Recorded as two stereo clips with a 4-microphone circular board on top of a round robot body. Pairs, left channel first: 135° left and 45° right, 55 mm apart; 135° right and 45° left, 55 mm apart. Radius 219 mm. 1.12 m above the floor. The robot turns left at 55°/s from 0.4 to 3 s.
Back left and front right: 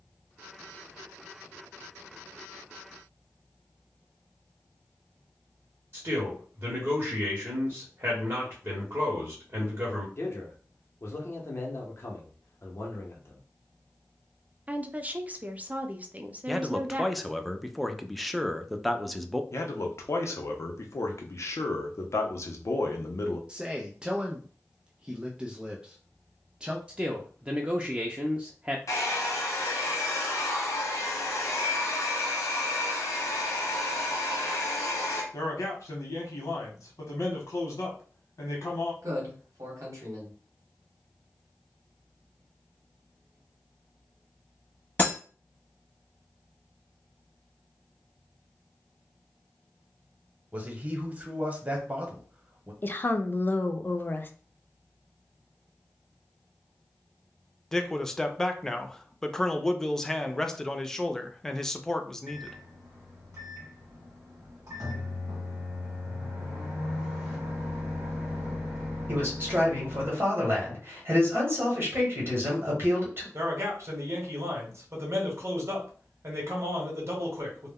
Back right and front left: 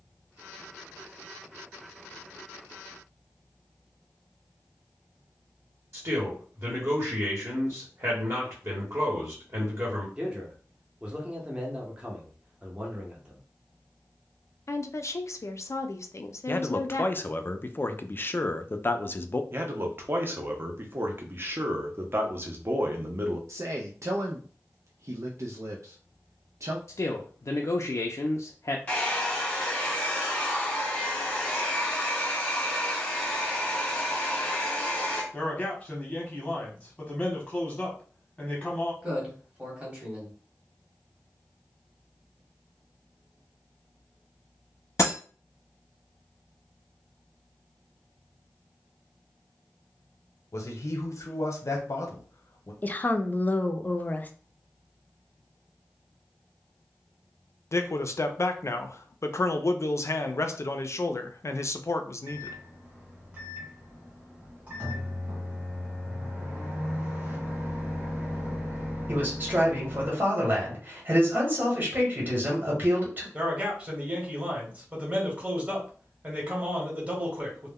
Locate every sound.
5.9 s a man speaking: 5° left, 1.1 m
10.2 s a man speaking: 115° left, 0.9 m
14.7 s a woman speaking: 105° right, 0.5 m
16.5 s a man speaking: 135° right, 0.5 m
19.5 s a man speaking: 100° left, 0.6 m
23.5 s a man speaking: 25° left, 0.5 m
26.9 s a man speaking: 115° right, 0.5 m
28.9 s a hair dryer: 155° left, 0.8 m
35.3 s a man speaking: 160° left, 0.8 m
39.0 s a man speaking: 25° right, 1.1 m
45.0 s breaking glass: 160° right, 0.6 m
50.5 s a man speaking: 110° right, 0.9 m
52.8 s a woman speaking: 175° left, 0.6 m
57.7 s a man speaking: 145° right, 0.6 m
62.3 s a microwave: 15° right, 1.3 m
69.1 s a man speaking: 5° right, 1.3 m
73.3 s a man speaking: 15° right, 1.3 m